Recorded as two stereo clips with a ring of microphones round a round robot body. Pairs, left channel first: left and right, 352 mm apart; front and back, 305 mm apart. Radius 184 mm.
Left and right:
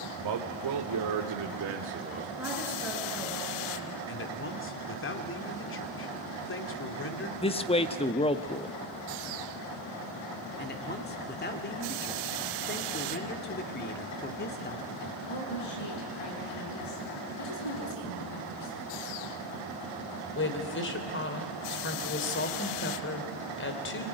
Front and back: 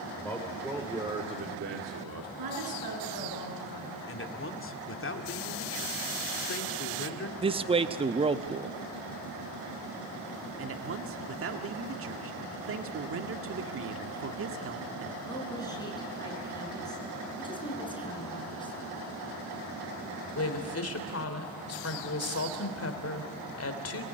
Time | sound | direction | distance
0.2 | a man speaking | 85° right | 2.5 m
2.4 | a woman speaking | 175° right | 7 m
4.1 | a man speaking | 40° left | 2 m
7.4 | a man speaking | 135° left | 0.8 m
10.6 | a man speaking | 145° left | 1.5 m
15.2 | a woman speaking | 75° left | 7 m
17.4 | a woman speaking | 75° left | 7.5 m
20.4 | a woman speaking | 35° left | 3 m